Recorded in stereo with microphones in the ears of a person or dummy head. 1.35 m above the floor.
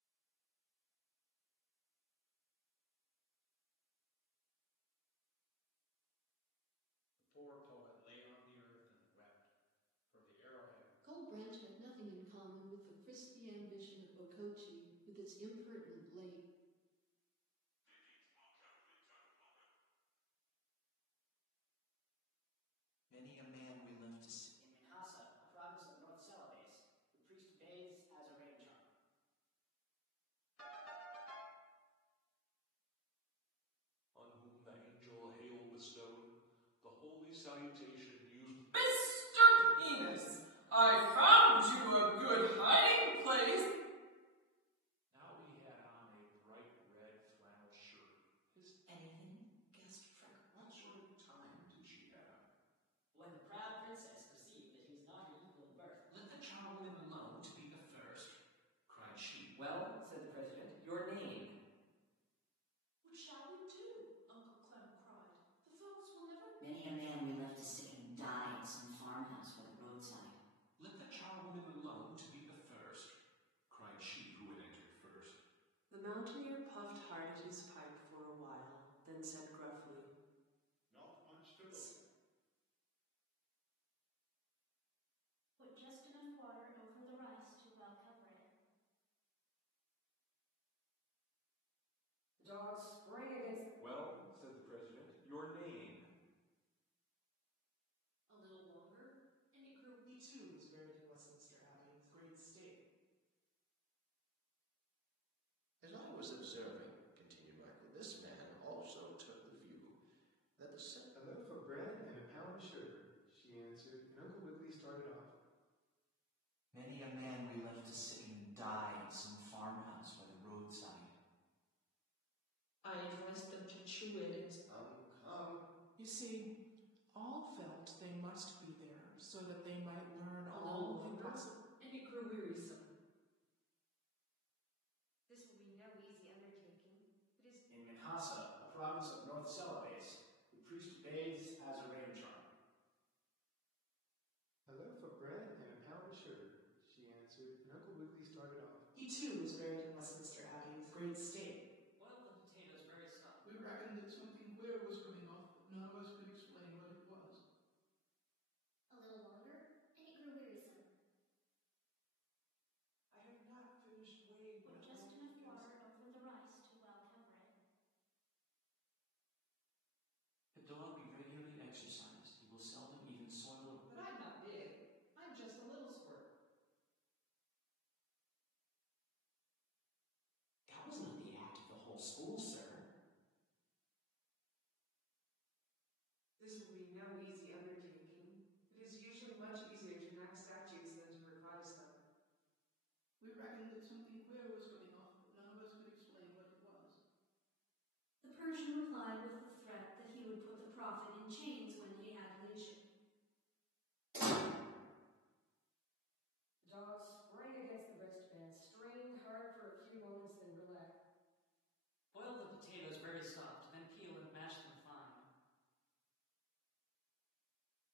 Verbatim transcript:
The poor poet lay on the earth and wept, for the arrowhead. Cold Branch had nothing in common with the frisky ambition of Okochi, with its impertinent lake. Many a man we left to see. In Minhasa, a province of North Celebes, the priest bathes as a rain charm. On whom the angel hail bestowed the holy salutation used. Mister Penis, I found you a good hiding place. Now he had on a bright red flannel shirt. Is anything guessed Freckle? What sort of time did she have? When the proud princess perceived that he was not her equal in birth. Let the charwoman alone to be the first, cried she. Well, said the president, your name. What shall we do? Uncle Clem cried. The folks will never. Many a man we left to sit and die in some farmhouse by the roadside. Let the charwoman alone to be the first, cried she who had entered first. The mountaineer puffed hard at his pipe for a while, then said gruffly, Not much to look. Put just enough water over the rice to well cover it. The dogs sprang against the... Well, said the president, your name. A little longer, and it grew. He too was buried in Westminster Abbey with great state. As I was observing, continued Michael, this man also took the view that the set... A loaf of bread and a pound of sugar, she answered, and Uncle Wiggily started off. Many a man we left to sit and die in some farmhouse by the roadside. I advised them to chew it and... Come, come. You see, all felt they must be there, so that they might learn all the possible. And it grew wearisome. This will be no easy undertaking. It is... In Minhasa, a province of North Celebes, the priest bathes as a rain charm. A loaf of bread and a pound of sugar, she answered, and Uncle Wiggily started off. He too was buried in Westminster Abbey with great state. Boiled the potatoes very soft. We reckoned that something queer was coming off, but none of us could explain what it was. A little longer, and it grew wearisome. I have not finished weighing. Put just enough water over the rice to well cover it. The dog be regularly exercised. He will seldom even soil a... But I'm not big. I'm just a little squirt. That was not the act of the whole school, sir. This will be no easy undertaking. It is usually much easier to enact statutes than to revise them. We reckoned that something queer was going off, but none of us could explain what it was. The Persian replied with the threat that he would put the prophet in chains when he had leisure. The dog sprang against the wristband, strained hard for a few moments, then relaxed. Boil the potatoes very soft, then peel and mash them fine.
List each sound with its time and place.
7.2 s a man speaking: 50° left (ahead or behind), 1.0 m
11.0 s a woman speaking: 45° right (ahead or behind), 0.9 m
17.9 s whispering: 5° right (ahead or behind), 0.8 m
23.1 s a man speaking: 60° left (ahead or behind), 0.6 m
24.6 s a man speaking: 35° right (ahead or behind), 1.7 m
30.6 s a ringtone: centre (ahead or behind), 1.1 m
34.1 s a man speaking: centre (ahead or behind), 0.7 m
38.7 s a shout: 70° right (ahead or behind), 0.7 m
45.1 s a man speaking: 20° right (ahead or behind), 0.7 m
48.9 s a woman speaking: 75° right (ahead or behind), 1.6 m
50.5 s a man speaking: 20° right (ahead or behind), 1.1 m
53.1 s a man speaking: 35° right (ahead or behind), 1.8 m
56.1 s a man speaking: 60° right (ahead or behind), 1.4 m
59.6 s a man speaking: 55° right (ahead or behind), 0.9 m
63.0 s a woman speaking: 65° right (ahead or behind), 1.4 m
66.6 s a man speaking: 20° right (ahead or behind), 2.0 m
70.8 s a man speaking: 80° right, 1.7 m
75.9 s a woman speaking: 50° right (ahead or behind), 0.7 m
80.9 s a man speaking: centre (ahead or behind), 1.1 m
85.6 s a woman speaking: 75° right (ahead or behind), 1.1 m
92.4 s a woman speaking: 70° right (ahead or behind), 1.6 m
93.8 s a man speaking: 5° left (ahead or behind), 0.6 m
98.3 s a woman speaking: 85° right, 0.8 m
100.1 s a woman speaking: 40° right (ahead or behind), 0.7 m
105.8 s a man speaking: 55° right (ahead or behind), 0.5 m
111.1 s a man speaking: centre (ahead or behind), 0.9 m
116.7 s a man speaking: 15° right (ahead or behind), 0.9 m
122.8 s a woman speaking: 35° left (ahead or behind), 0.9 m
124.7 s a man speaking: 25° right (ahead or behind), 1.3 m
126.0 s a woman speaking: 25° right (ahead or behind), 0.6 m
130.5 s a woman speaking: 5° right (ahead or behind), 1.0 m
135.3 s a woman speaking: centre (ahead or behind), 0.8 m
137.7 s a man speaking: 70° right (ahead or behind), 1.6 m
144.7 s a man speaking: 25° right (ahead or behind), 0.6 m
149.0 s a woman speaking: 25° right (ahead or behind), 1.5 m
152.0 s a man speaking: 25° right (ahead or behind), 1.2 m
153.4 s a man speaking: 60° right (ahead or behind), 1.7 m
158.9 s a woman speaking: 40° right (ahead or behind), 0.9 m
163.1 s a woman speaking: 35° right (ahead or behind), 1.9 m
164.7 s a woman speaking: 80° right, 1.0 m
170.6 s a man speaking: 15° right (ahead or behind), 0.9 m
173.9 s a woman speaking: 55° right (ahead or behind), 0.7 m
180.7 s a woman speaking: 45° left (ahead or behind), 0.8 m
186.4 s a woman speaking: 70° right (ahead or behind), 1.0 m
193.2 s a man speaking: 45° right (ahead or behind), 0.6 m
198.2 s a woman speaking: 35° right (ahead or behind), 1.3 m
204.1 s a door slam: 20° right (ahead or behind), 1.8 m
206.6 s a woman speaking: 45° right (ahead or behind), 1.9 m
212.1 s a man speaking: 60° left (ahead or behind), 0.9 m